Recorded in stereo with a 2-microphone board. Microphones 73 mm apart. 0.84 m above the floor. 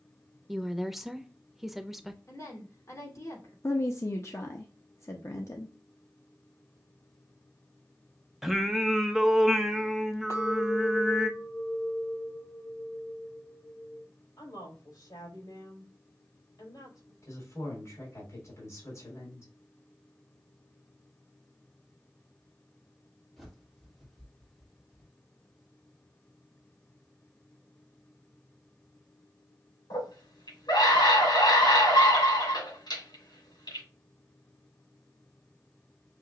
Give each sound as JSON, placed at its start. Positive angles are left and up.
{"t": 0.5, "sound": "a woman speaking", "side_deg": -5, "distance_m": 0.5}
{"t": 2.3, "sound": "a woman speaking", "side_deg": 45, "distance_m": 2.5}
{"t": 3.6, "sound": "a woman speaking", "side_deg": 40, "distance_m": 0.6}
{"t": 8.4, "sound": "singing", "side_deg": -5, "distance_m": 0.6}
{"t": 10.3, "sound": "a clink", "side_deg": 55, "distance_m": 1.2}
{"t": 14.4, "sound": "a woman speaking", "side_deg": 65, "distance_m": 3.0}
{"t": 17.2, "sound": "a woman speaking", "side_deg": 40, "distance_m": 3.0}
{"t": 23.4, "sound": "a bird", "side_deg": 0, "distance_m": 1.7}
{"t": 29.9, "sound": "a scream", "side_deg": 75, "distance_m": 3.0}